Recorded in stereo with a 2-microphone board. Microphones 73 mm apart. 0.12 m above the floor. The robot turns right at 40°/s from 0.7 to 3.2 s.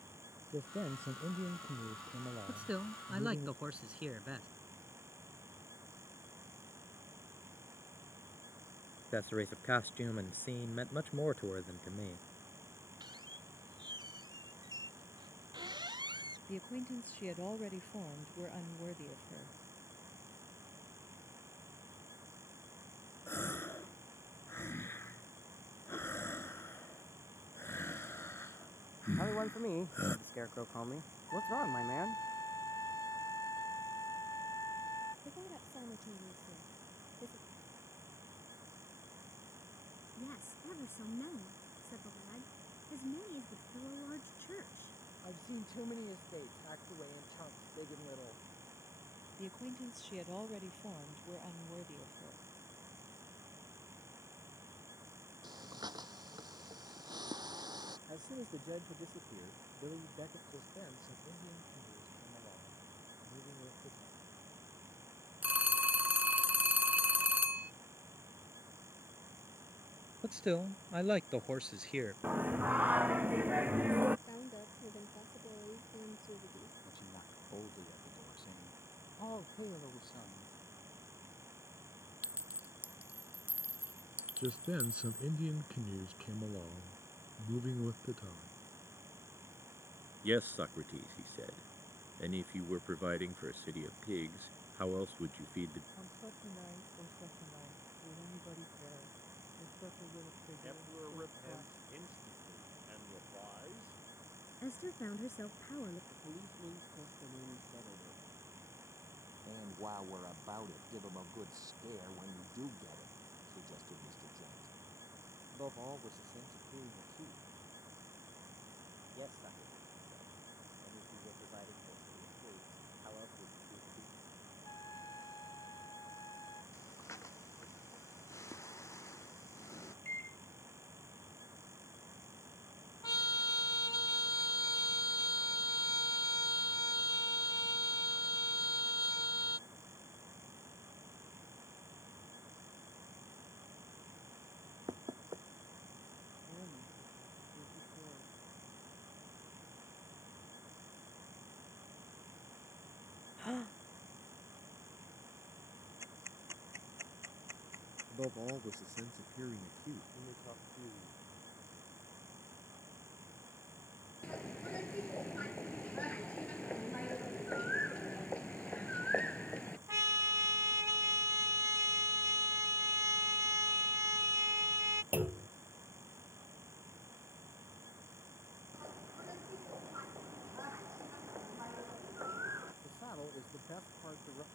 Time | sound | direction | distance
0.5 | a man speaking | 145° right | ?
2.5 | a man speaking | 20° right (ahead or behind) | ?
9.1 | a man speaking | 30° left (ahead or behind) | ?
13.0 | a squeak | 85° right | ?
16.5 | a woman speaking | 20° left (ahead or behind) | ?
23.3 | a gasp | 35° left (ahead or behind) | ?
29.2 | a man speaking | 25° left (ahead or behind) | ?
31.3 | a trumpet | 50° left (ahead or behind) | ?
35.2 | a woman speaking | centre (ahead or behind) | ?
40.2 | a woman speaking | 35° left (ahead or behind) | ?
45.2 | a woman speaking | 65° left (ahead or behind) | ?
49.4 | a woman speaking | centre (ahead or behind) | ?
55.4 | breathing | 75° right (ahead or behind) | ?
58.1 | a man speaking | 75° right (ahead or behind) | ?
60.5 | a man speaking | 50° left (ahead or behind) | ?
65.4 | a phone ringing | 25° right (ahead or behind) | ?
70.2 | a man speaking | 10° right (ahead or behind) | ?
72.2 | singing | 20° right (ahead or behind) | ?
74.3 | a woman speaking | 55° left (ahead or behind) | ?
76.8 | a man speaking | 85° left | ?
82.2 | a clink | 25° right (ahead or behind) | ?
84.4 | a man speaking | 15° right (ahead or behind) | ?
90.2 | a man speaking | 30° right (ahead or behind) | ?
96.0 | a woman speaking | 15° left (ahead or behind) | ?
100.6 | a man speaking | 20° right (ahead or behind) | ?
104.6 | a woman speaking | 35° left (ahead or behind) | ?
106.1 | a man speaking | 25° right (ahead or behind) | ?
109.5 | a man speaking | 55° right (ahead or behind) | ?
115.5 | a man speaking | 60° right (ahead or behind) | ?
119.1 | a man speaking | 70° right (ahead or behind) | ?
124.6 | a trumpet | 60° left (ahead or behind) | ?
126.7 | breathing | 40° left (ahead or behind) | ?
130.1 | a microwave | 35° left (ahead or behind) | ?
133.0 | a trumpet | 60° left (ahead or behind) | ?
144.9 | knocking | 80° right | ?
146.5 | a woman speaking | centre (ahead or behind) | ?
153.4 | a gasp | 10° left (ahead or behind) | ?
156.0 | ticking | 40° right (ahead or behind) | ?
158.1 | a man speaking | 45° right (ahead or behind) | ?
160.1 | a man speaking | 60° left (ahead or behind) | ?
164.2 | a bird | 20° left (ahead or behind) | ?
169.9 | a trumpet | 45° right (ahead or behind) | ?
175.1 | a clunk | 25° right (ahead or behind) | ?
178.7 | a bird | 40° right (ahead or behind) | ?
182.8 | a man speaking | 55° left (ahead or behind) | ?